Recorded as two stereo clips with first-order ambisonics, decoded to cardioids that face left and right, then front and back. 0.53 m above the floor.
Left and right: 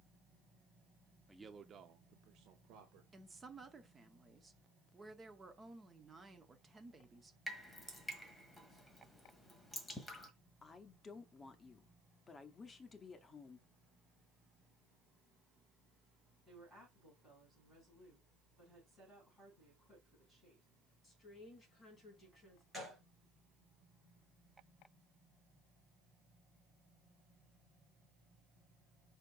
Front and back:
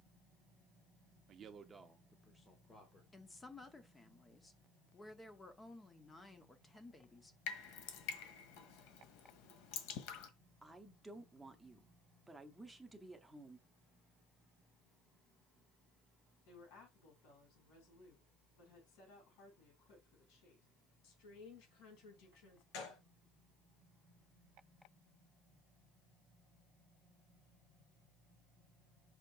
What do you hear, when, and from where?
1.3 s a man speaking: 175° right, 0.7 m; by 3.0 s 65° right, 1.5 m
3.1 s a woman speaking: 50° right, 0.8 m
7.5 s dripping: 5° left, 1.5 m
10.6 s a woman speaking: 100° left, 0.8 m
16.4 s a woman speaking: 5° right, 5.5 m
21.0 s a woman speaking: 15° left, 3.5 m
22.7 s a gunshot: 5° right, 4 m